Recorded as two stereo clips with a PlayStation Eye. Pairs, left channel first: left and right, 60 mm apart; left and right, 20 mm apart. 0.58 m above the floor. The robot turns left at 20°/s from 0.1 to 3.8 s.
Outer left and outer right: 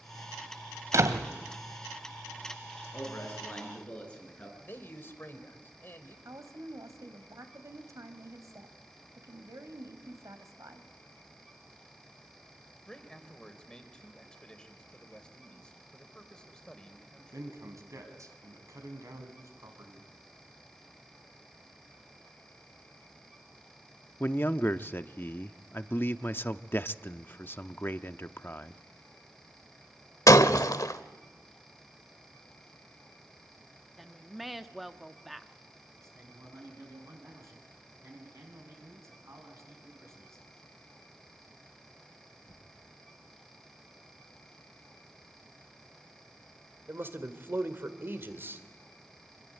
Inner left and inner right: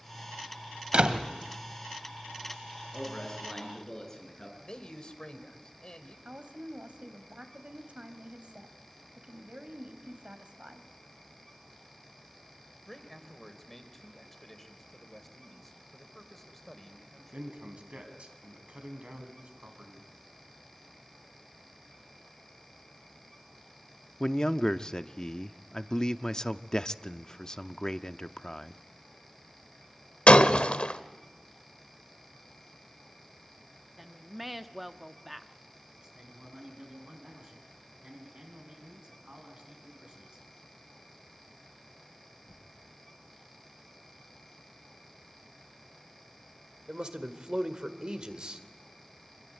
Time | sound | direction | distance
0.9 | a door slam | 55° right (ahead or behind) | 1.9 m
2.9 | a man speaking | 35° left (ahead or behind) | 8 m
4.6 | a man speaking | 35° left (ahead or behind) | 3 m
6.2 | a woman speaking | 60° right (ahead or behind) | 3 m
12.9 | a man speaking | 15° left (ahead or behind) | 3 m
17.3 | a man speaking | 55° right (ahead or behind) | 4 m
24.2 | a man speaking | 35° left (ahead or behind) | 0.7 m
30.3 | breaking glass | 70° left (ahead or behind) | 1.2 m
34.0 | a woman speaking | 5° right (ahead or behind) | 0.8 m
36.0 | a man speaking | 45° right (ahead or behind) | 6 m
42.5 | tearing paper | 25° right (ahead or behind) | 6 m
46.9 | a man speaking | 35° right (ahead or behind) | 2 m